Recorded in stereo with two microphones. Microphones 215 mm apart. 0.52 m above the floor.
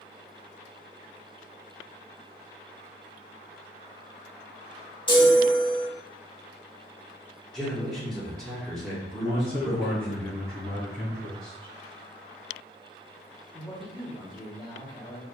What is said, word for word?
Generations of attackers had bruised and broken in dramatic interest. What do you want to do now, Harry?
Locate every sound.
5.1 s a chime: 25° left (ahead or behind), 1.0 m
7.5 s a man speaking: centre (ahead or behind), 1.5 m
9.2 s a man speaking: 70° right (ahead or behind), 2.0 m
13.5 s a man speaking: 20° left (ahead or behind), 1.2 m